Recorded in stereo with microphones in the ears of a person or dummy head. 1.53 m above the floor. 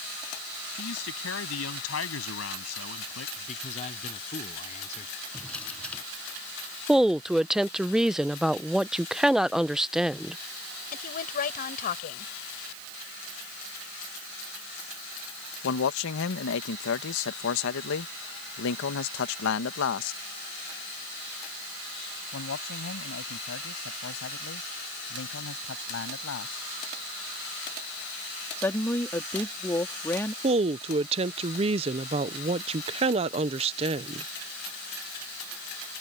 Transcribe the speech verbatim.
He used to carry the young tigers around so and put... Because I've been a fool, I answered. Fool to attempt to reason about what you cannot understand. And he went right on talking. When watching him in the eighteen thirties, said foresightedly, Lincoln has touched land at last. When watching him in the eighteen thirties, said foresightedly, Lincoln has touched land at last. Suddenly a big wolf ran. Fool to attempt to reason about what you cannot understand.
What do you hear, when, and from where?
0.8 s a man speaking: 90° left
3.4 s a man speaking: 40° left (ahead or behind)
5.3 s a drawer: 5° left (ahead or behind)
6.9 s a woman speaking: 5° right (ahead or behind)
10.9 s a woman speaking: 50° left (ahead or behind)
15.6 s a man speaking: 70° left (ahead or behind)
22.3 s a man speaking: 75° left (ahead or behind)
28.6 s a woman speaking: 10° left (ahead or behind)
30.4 s a woman speaking: 30° right (ahead or behind)